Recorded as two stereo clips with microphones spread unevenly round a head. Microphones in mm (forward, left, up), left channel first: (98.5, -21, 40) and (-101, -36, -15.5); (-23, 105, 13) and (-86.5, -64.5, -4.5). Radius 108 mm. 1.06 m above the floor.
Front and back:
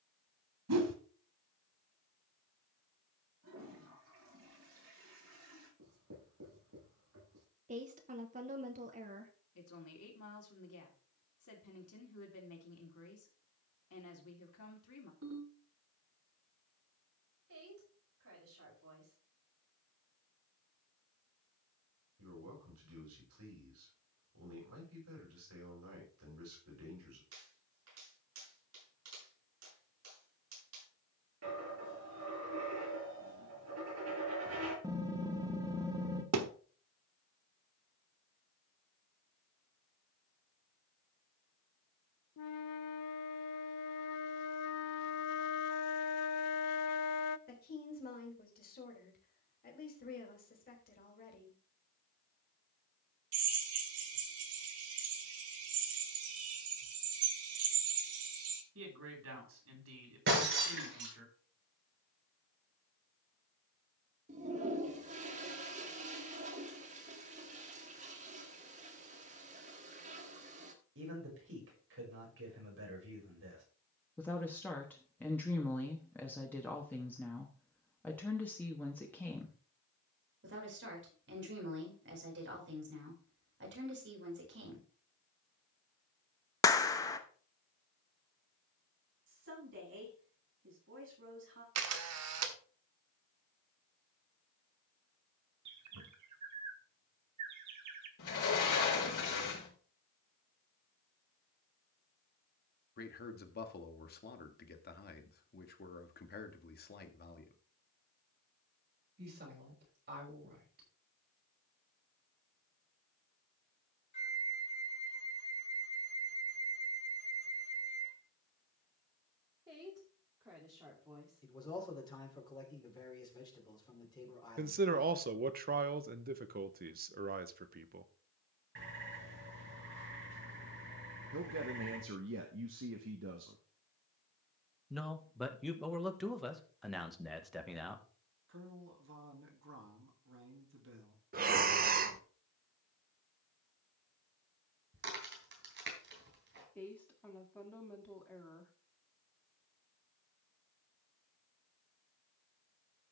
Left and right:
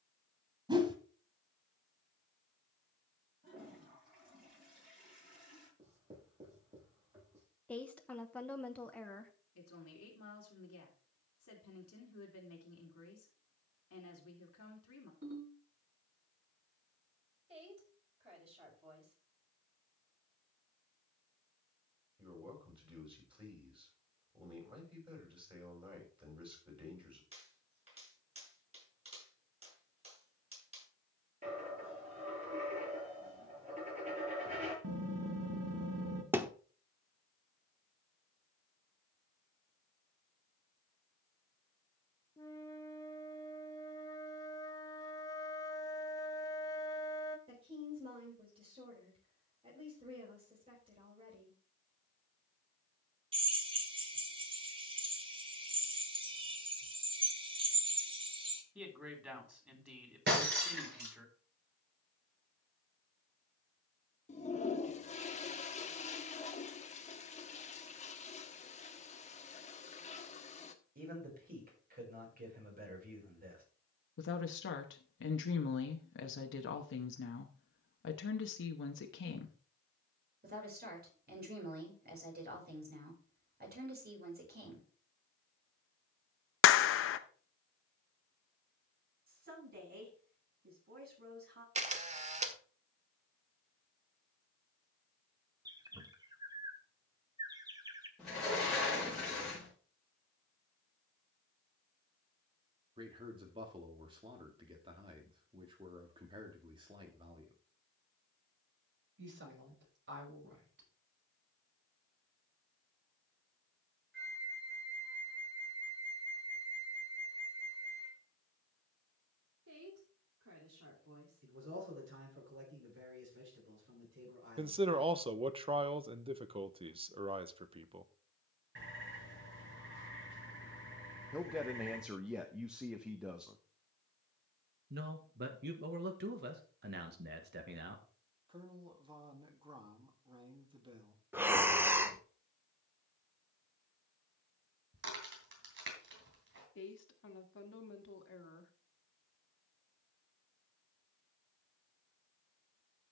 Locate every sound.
0.7 s a whoosh: 175° right, 1.4 m
3.4 s a toilet flushing: 155° right, 8.5 m
5.8 s writing: 165° right, 7 m
7.7 s a woman speaking: 155° left, 1.0 m
9.6 s a woman speaking: 35° left, 3 m
15.2 s a ringtone: 160° right, 8.5 m
17.5 s a woman speaking: 165° right, 7 m
22.2 s a man speaking: 175° right, 6 m
27.3 s a pop: 165° right, 7.5 m
31.4 s a dropped coin: 165° right, 7 m
34.8 s typing on a keyboard: 100° right, 1.6 m
36.3 s a thud: 170° left, 0.9 m
42.4 s a flute: 10° right, 0.5 m
47.5 s a woman speaking: 45° right, 3.5 m
53.3 s a drill: 175° right, 1.9 m
58.8 s a man speaking: 170° left, 4 m
60.3 s breaking glass: 145° right, 8.5 m
64.3 s a toilet flushing: 120° left, 1.3 m
71.0 s a man speaking: 150° right, 5.5 m
74.2 s a woman speaking: 90° left, 1.1 m
80.4 s a woman speaking: 145° right, 5 m
86.6 s a clap: 80° left, 0.7 m
89.3 s a woman speaking: 145° right, 7.5 m
91.8 s a camera shutter: 165° right, 1.3 m
95.7 s a bird: 175° left, 1.4 m
98.2 s a sliding door: 20° right, 4.5 m
103.0 s a man speaking: 40° right, 1.6 m
109.2 s a woman speaking: 135° right, 5.5 m
114.1 s a flute: 55° right, 2.5 m
119.7 s a woman speaking: 100° right, 2.5 m
121.4 s a man speaking: 70° right, 3 m
124.6 s a man speaking: 165° right, 0.8 m
128.8 s a bird: 135° right, 5.5 m
131.3 s a man speaking: 165° left, 1.0 m
134.9 s a man speaking: 95° right, 1.3 m
138.5 s a man speaking: 175° right, 2.5 m
141.3 s breathing: 175° left, 0.8 m
144.9 s a crack: 135° right, 3 m
146.8 s a woman speaking: 90° left, 1.7 m